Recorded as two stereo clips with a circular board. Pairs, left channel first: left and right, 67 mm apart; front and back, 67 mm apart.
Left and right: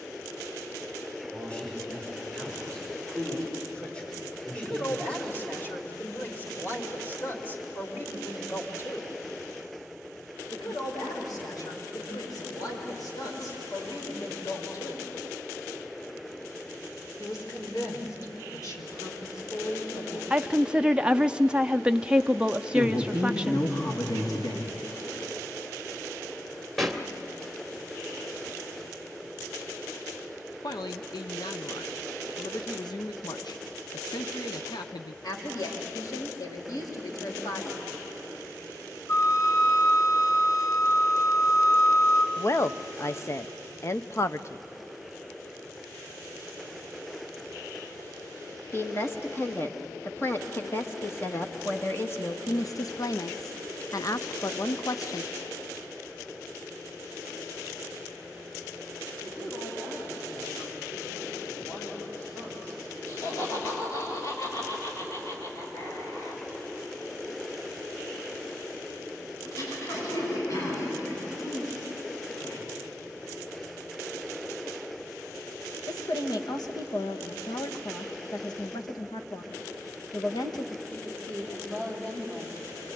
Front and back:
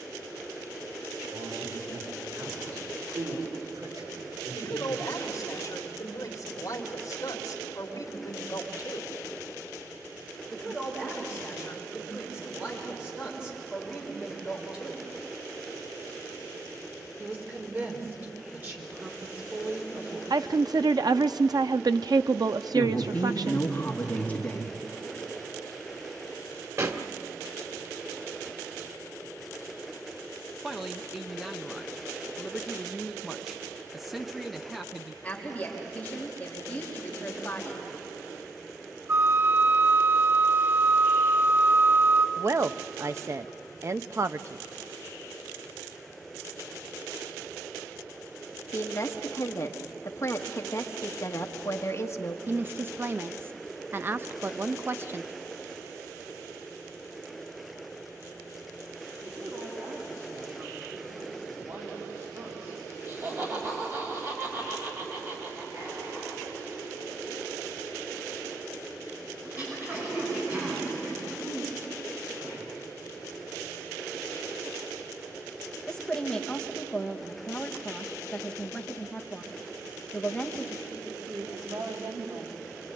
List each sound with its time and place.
1.3 s a man speaking: 165° left, 5 m
4.5 s a woman speaking: 30° left, 3 m
10.5 s a woman speaking: 100° left, 6 m
17.2 s a woman speaking: 120° left, 4.5 m
20.3 s a woman speaking: 165° right, 0.5 m
22.7 s a woman speaking: 65° left, 2.5 m
26.8 s a pop: straight behind, 1.8 m
30.6 s a man speaking: 95° left, 0.8 m
35.2 s a woman speaking: 70° left, 3.5 m
39.1 s a flute: 130° left, 0.9 m
42.4 s a woman speaking: 135° left, 0.6 m
48.7 s a woman speaking: 40° left, 1.7 m
52.5 s a woman speaking: 120° left, 0.6 m
59.2 s a woman speaking: 145° left, 4.5 m
63.1 s laughter: 130° left, 6.5 m
69.5 s throat clearing: 130° left, 9.5 m
75.9 s a woman speaking: 80° left, 1.7 m
80.9 s a woman speaking: 160° left, 4 m